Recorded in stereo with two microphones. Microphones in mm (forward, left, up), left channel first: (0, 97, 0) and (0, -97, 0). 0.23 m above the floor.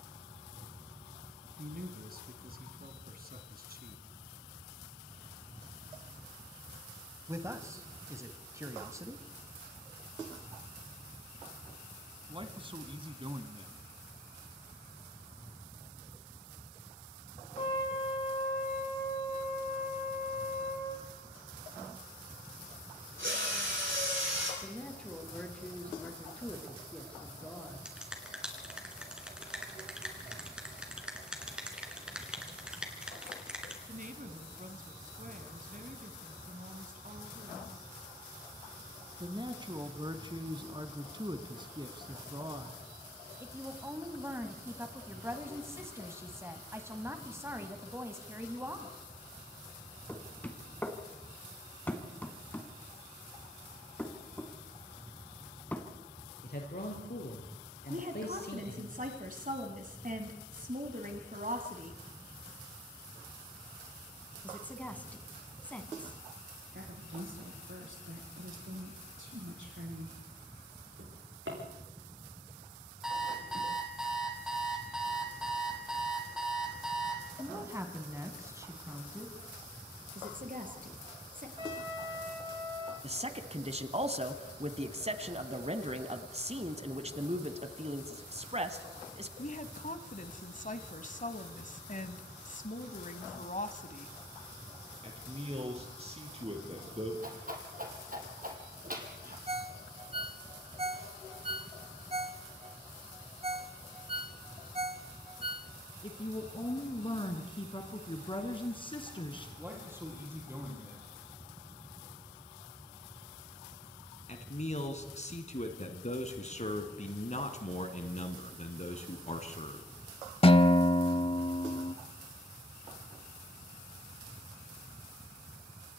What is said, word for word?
He knew this because he felt Persephon's cheek. With us? Is it curiosity? Life is so easygoing then. The natural virtues are gratuitous gifts of God. The neighborhood of Brunswick Square is very different from almost all the rest. The natural virtues are gratuitous gifts of God. If you will only learn to keep up with your brothers and sisters, she said, I shall not be sorry that the boys carried you off. It had grown cool. And he had confidence in Cypher's sullenness and smoldering ferocity. Was it sagacity? Sense? That would be so first, but it has been too much for me. And what happened next? She prompted. Is it sagacity? Sense? The second condition also, with the exception of the rendering of scenes in which the movement of feelings is expressed, is we had confidence in Cypher's sullenness and smoldering ferocity. At meals, see to it that both. If you will only learn to keep up with your brothers and sisters. Life is so easygoing then. At meals, see to it that those who serve be not more in number than those who are served.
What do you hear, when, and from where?
1.6 s a man speaking: 50° right (ahead or behind), 2.5 m
7.3 s a man speaking: 15° right (ahead or behind), 1.4 m
12.3 s a man speaking: 25° right (ahead or behind), 1.6 m
17.6 s a trumpet: 35° left (ahead or behind), 8 m
23.2 s a drill: 85° right, 9.5 m
24.6 s a man speaking: 5° left (ahead or behind), 4 m
27.9 s a finger snap: 5° right (ahead or behind), 3 m
33.9 s a woman speaking: 45° right (ahead or behind), 2 m
39.2 s a man speaking: 25° right (ahead or behind), 1.6 m
43.4 s a woman speaking: 15° right (ahead or behind), 1.5 m
50.1 s knocking: 10° left (ahead or behind), 1.8 m
56.4 s a man speaking: 55° left (ahead or behind), 5 m
57.9 s a woman speaking: 45° right (ahead or behind), 1.8 m
64.4 s a woman speaking: 10° left (ahead or behind), 2.5 m
66.7 s a woman speaking: 80° right, 8 m
71.0 s a drawer: 80° right, 6 m
73.0 s an alarm clock: 5° right (ahead or behind), 3.5 m
77.4 s a woman speaking: 15° right (ahead or behind), 2 m
80.2 s a woman speaking: 45° right (ahead or behind), 4 m
81.6 s a trumpet: 25° right (ahead or behind), 4.5 m
83.0 s a man speaking: 35° right (ahead or behind), 1.5 m
89.4 s a woman speaking: 40° left (ahead or behind), 1.4 m
95.0 s a man speaking: 30° right (ahead or behind), 5 m
97.2 s a whoosh: 45° right (ahead or behind), 3 m
99.5 s a ringtone: 30° right (ahead or behind), 0.7 m
106.0 s a woman speaking: 25° left (ahead or behind), 2.5 m
109.6 s a man speaking: 10° right (ahead or behind), 7 m
114.3 s a man speaking: 35° left (ahead or behind), 2.5 m
120.4 s a guitar: 30° left (ahead or behind), 0.7 m